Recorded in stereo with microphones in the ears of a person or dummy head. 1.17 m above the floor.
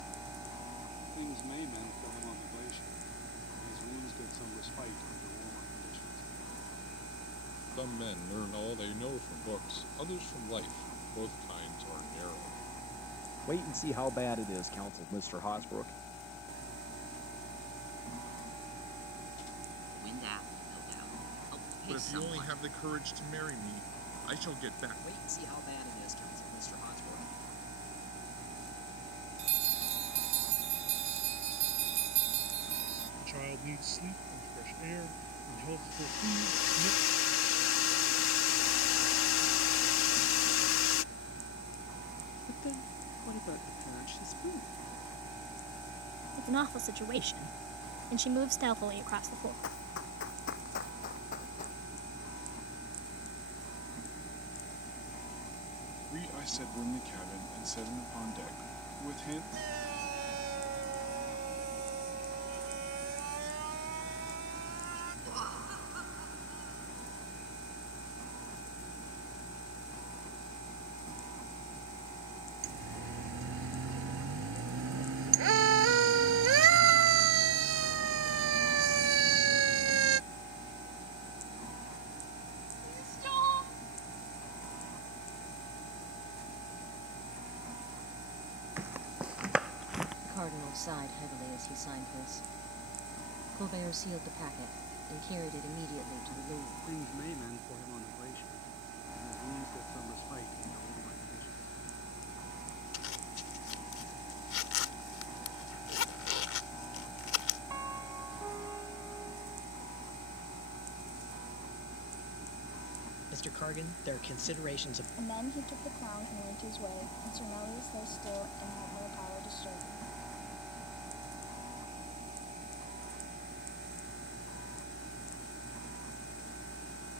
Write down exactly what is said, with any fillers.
Things may melt down on the glacier as wounds get some respite under warmer conditions. Some men learn all they know from books, others from life. Both kinds are narrow. Wait and see how bad it is, counseled Mister Hosbrook. Win that, no doubt. I'll pay but if someone. You only have the courage to marry me, I shall get back. Wait and see how bad it is, counseled Mister Hosbrook. The child needs sleep and fresh air and healthful food. But then, what about the parents she's food? It's an awful situation, and she moves stealthily across the floor. We I settled in the cabin and set him upon deck with him. Cardinal sighed heavily as he signed this. Colbert sealed the packet and carried it immediately to the Louvre. Things may mend for him on the glacier, and the wounds get some respite in the warmer conditions. Mister Cargan, there are considerations of... And then he took the crown and went his way, and Sir Melius lay still and had no power to stir him.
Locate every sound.
1.1 s a man speaking: 30° left (ahead or behind)
7.8 s a man speaking: 30° left (ahead or behind)
13.5 s a man speaking: 15° left (ahead or behind)
19.9 s a man speaking: 65° right (ahead or behind)
21.9 s a man speaking: 75° right (ahead or behind)
25.0 s a man speaking: 75° left (ahead or behind)
29.4 s a bell: 35° right (ahead or behind)
33.2 s a man speaking: 50° right (ahead or behind)
35.9 s a hair dryer: 70° left (ahead or behind)
42.5 s a woman speaking: 65° left (ahead or behind)
46.4 s a woman speaking: 60° right (ahead or behind)
49.6 s running footsteps: 70° left (ahead or behind); by 51.8 s 40° left (ahead or behind)
56.1 s a man speaking: centre (ahead or behind)
59.5 s a shout: 70° right (ahead or behind)
65.2 s laughter: 85° right
72.6 s a siren: 65° right (ahead or behind); by 80.2 s 85° right
82.8 s crying: 85° right
88.8 s footsteps: 10° right (ahead or behind); by 90.1 s centre (ahead or behind)
90.2 s a woman speaking: 20° right (ahead or behind)
96.9 s a man speaking: 15° left (ahead or behind)
102.9 s a zipper: 75° left (ahead or behind)
107.7 s a piano: 15° right (ahead or behind)
113.3 s a man speaking: 35° left (ahead or behind)
115.2 s a woman speaking: 25° left (ahead or behind)